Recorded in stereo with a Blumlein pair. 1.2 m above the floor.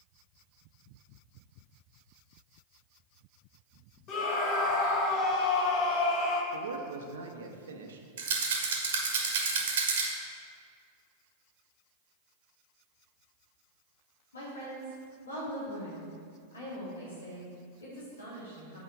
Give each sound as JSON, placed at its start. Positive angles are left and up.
{"t": 4.1, "sound": "a scream", "azimuth_deg": 35, "distance_m": 1.8}
{"t": 6.5, "sound": "a man speaking", "azimuth_deg": -65, "distance_m": 1.2}
{"t": 8.2, "sound": "a rattle", "azimuth_deg": -60, "distance_m": 1.6}
{"t": 14.3, "sound": "a woman speaking", "azimuth_deg": 70, "distance_m": 3.5}